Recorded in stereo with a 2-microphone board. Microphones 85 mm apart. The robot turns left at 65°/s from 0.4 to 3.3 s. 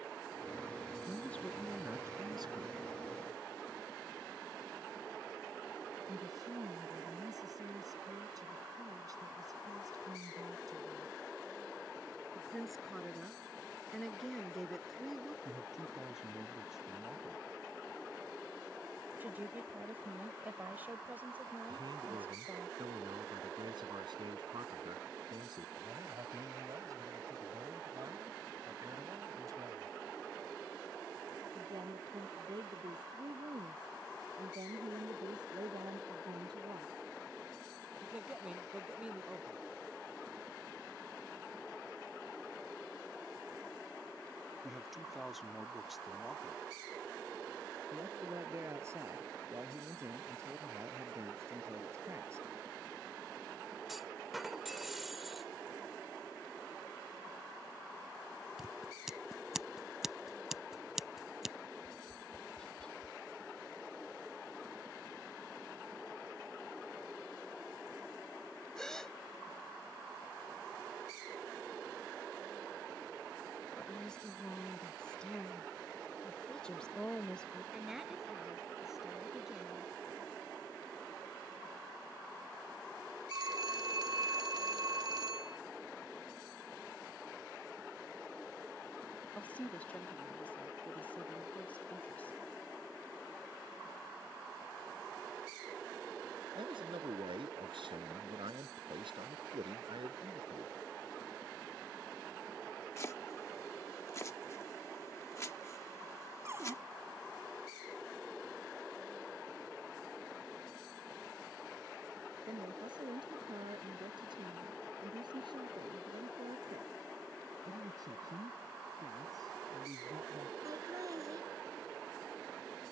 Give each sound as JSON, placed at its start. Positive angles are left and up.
{"t": 1.1, "sound": "a man speaking", "azimuth_deg": 35}
{"t": 6.1, "sound": "a woman speaking", "side_deg": -50}
{"t": 12.3, "sound": "a woman speaking", "side_deg": 0}
{"t": 15.4, "sound": "a man speaking", "side_deg": -5}
{"t": 19.2, "sound": "a woman speaking", "side_deg": -20}
{"t": 21.7, "sound": "a man speaking", "side_deg": -60}
{"t": 25.8, "sound": "a man speaking", "side_deg": -45}
{"t": 31.5, "sound": "a woman speaking", "side_deg": -55}
{"t": 38.0, "sound": "a man speaking", "side_deg": -10}
{"t": 44.6, "sound": "a man speaking", "side_deg": 0}
{"t": 47.9, "sound": "a man speaking", "side_deg": -35}
{"t": 53.9, "sound": "a clunk", "side_deg": 0}
{"t": 58.6, "sound": "scissors", "side_deg": -5}
{"t": 61.8, "sound": "tapping", "side_deg": 10}
{"t": 68.8, "sound": "a gasp", "side_deg": 5}
{"t": 73.8, "sound": "a woman speaking", "side_deg": 10}
{"t": 77.7, "sound": "a woman speaking", "side_deg": -5}
{"t": 83.3, "sound": "a phone ringing", "side_deg": -55}
{"t": 89.3, "sound": "a woman speaking", "side_deg": 20}
{"t": 96.5, "sound": "a man speaking", "side_deg": -75}
{"t": 103.0, "sound": "chopping", "side_deg": 35}
{"t": 106.5, "sound": "a cupboard door", "side_deg": -30}
{"t": 112.5, "sound": "a woman speaking", "side_deg": -65}
{"t": 117.7, "sound": "a man speaking", "side_deg": -50}
{"t": 120.7, "sound": "laughter", "side_deg": -45}